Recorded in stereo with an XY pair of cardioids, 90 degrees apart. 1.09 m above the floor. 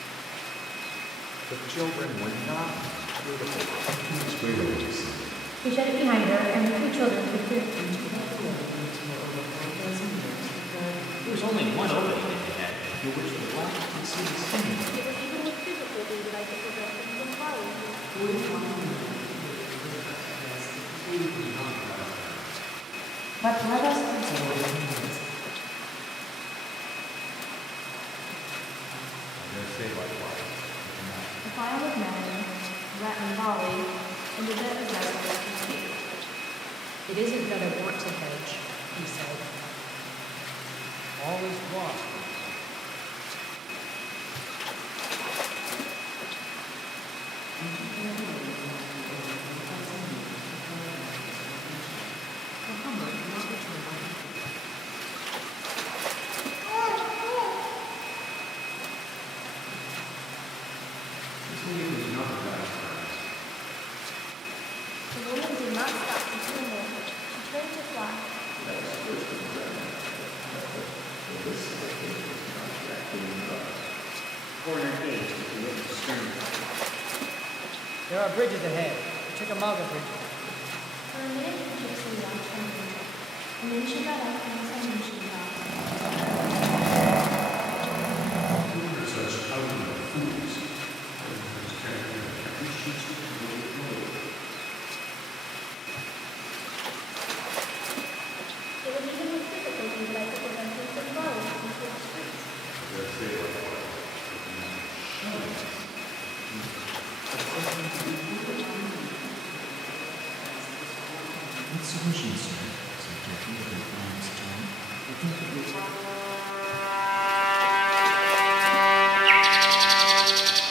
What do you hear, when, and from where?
1.5 s a man speaking: 45° left, 0.7 m
3.9 s a man speaking: 70° right, 0.7 m
5.6 s a woman speaking: 55° right, 0.6 m
7.8 s a woman speaking: 60° left, 1.0 m
11.2 s a man speaking: 55° left, 1.1 m
14.9 s a woman speaking: 55° left, 0.7 m
18.1 s a woman speaking: 70° left, 1.8 m
20.9 s a man speaking: 70° left, 1.8 m
23.4 s a woman speaking: 40° left, 0.9 m
29.4 s a man speaking: 35° left, 0.8 m
31.4 s a woman speaking: 45° left, 1.0 m
37.1 s a woman speaking: 70° right, 0.6 m
41.2 s a man speaking: 40° right, 0.6 m
47.6 s a woman speaking: 65° left, 1.5 m
52.7 s a woman speaking: 50° left, 1.1 m
56.6 s a child speaking: 65° left, 0.9 m
61.5 s a man speaking: 60° left, 1.5 m
65.2 s a woman speaking: 20° left, 0.7 m
68.6 s a man speaking: 55° left, 1.4 m
74.5 s a man speaking: 55° left, 1.6 m
78.1 s a man speaking: 10° right, 0.5 m
81.1 s a woman speaking: 55° left, 1.2 m
85.6 s a zipper: 45° right, 0.6 m
88.7 s a man speaking: 70° left, 1.8 m
92.6 s a man speaking: 65° left, 2 m
98.8 s a woman speaking: 35° left, 0.7 m
102.8 s a man speaking: 60° left, 1.8 m
108.3 s a woman speaking: 70° left, 1.8 m
111.7 s a man speaking: 55° right, 0.8 m
115.7 s a trumpet: 45° left, 0.9 m
119.2 s a bird: 55° right, 0.6 m